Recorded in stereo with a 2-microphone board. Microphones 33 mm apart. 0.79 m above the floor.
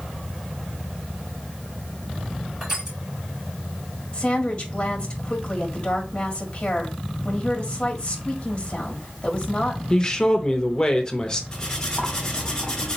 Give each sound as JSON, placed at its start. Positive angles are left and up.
{"t": 2.6, "sound": "crushing", "side_deg": -10, "distance_m": 3.5}
{"t": 4.1, "sound": "a woman speaking", "side_deg": 35, "distance_m": 1.7}
{"t": 9.9, "sound": "a man speaking", "side_deg": 25, "distance_m": 0.8}
{"t": 11.5, "sound": "cutlery clinking", "side_deg": 20, "distance_m": 1.2}